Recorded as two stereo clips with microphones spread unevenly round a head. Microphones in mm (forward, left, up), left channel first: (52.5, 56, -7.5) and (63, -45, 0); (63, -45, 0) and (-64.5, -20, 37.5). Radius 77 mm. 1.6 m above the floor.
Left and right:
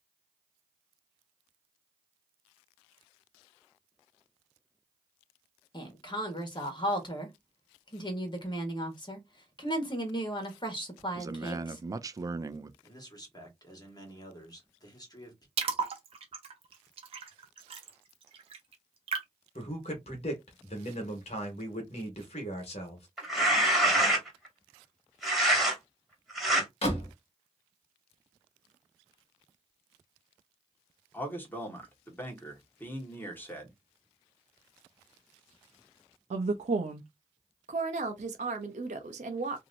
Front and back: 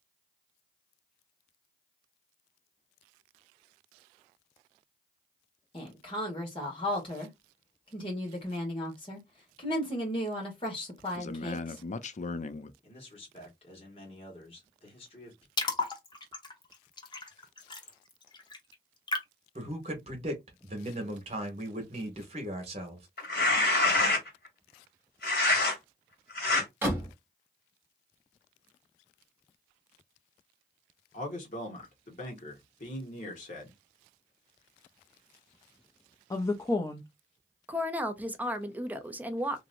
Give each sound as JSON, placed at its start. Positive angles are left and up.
{"t": 5.7, "sound": "a woman speaking", "azimuth_deg": 50, "distance_m": 1.5}
{"t": 11.2, "sound": "a man speaking", "azimuth_deg": -25, "distance_m": 0.5}
{"t": 12.8, "sound": "a man speaking", "azimuth_deg": 45, "distance_m": 1.6}
{"t": 15.6, "sound": "a splash", "azimuth_deg": -75, "distance_m": 1.0}
{"t": 19.6, "sound": "a man speaking", "azimuth_deg": 130, "distance_m": 1.2}
{"t": 23.2, "sound": "tearing paper", "azimuth_deg": 0, "distance_m": 2.0}
{"t": 26.8, "sound": "a door slam", "azimuth_deg": 105, "distance_m": 1.3}
{"t": 31.1, "sound": "a man speaking", "azimuth_deg": 25, "distance_m": 1.6}
{"t": 36.3, "sound": "a woman speaking", "azimuth_deg": -80, "distance_m": 0.6}
{"t": 37.7, "sound": "a woman speaking", "azimuth_deg": -115, "distance_m": 0.7}